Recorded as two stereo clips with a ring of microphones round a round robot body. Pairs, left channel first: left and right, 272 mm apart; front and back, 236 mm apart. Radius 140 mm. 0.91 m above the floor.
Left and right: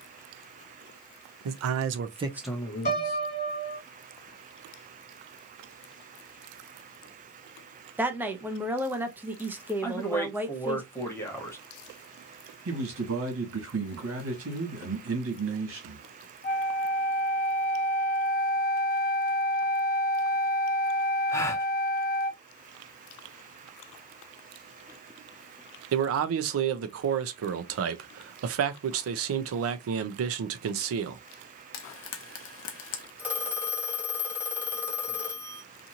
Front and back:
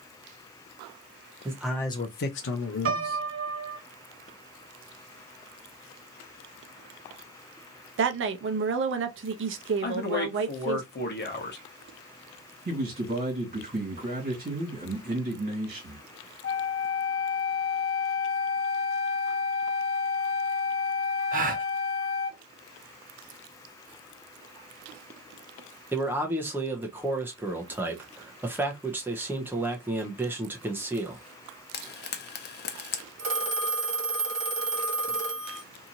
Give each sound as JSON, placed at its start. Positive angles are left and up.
{"t": 1.4, "sound": "a man speaking", "azimuth_deg": -100, "distance_m": 0.7}
{"t": 2.9, "sound": "a piano", "azimuth_deg": 155, "distance_m": 1.6}
{"t": 8.0, "sound": "a woman speaking", "azimuth_deg": -170, "distance_m": 0.6}
{"t": 9.8, "sound": "a man speaking", "azimuth_deg": 10, "distance_m": 1.0}
{"t": 12.7, "sound": "a man speaking", "azimuth_deg": -125, "distance_m": 1.7}
{"t": 16.4, "sound": "a flute", "azimuth_deg": 30, "distance_m": 0.6}
{"t": 21.3, "sound": "a gasp", "azimuth_deg": 165, "distance_m": 0.6}
{"t": 25.9, "sound": "a man speaking", "azimuth_deg": -100, "distance_m": 0.6}
{"t": 31.7, "sound": "frying", "azimuth_deg": 45, "distance_m": 0.5}
{"t": 33.2, "sound": "a phone ringing", "azimuth_deg": -175, "distance_m": 1.2}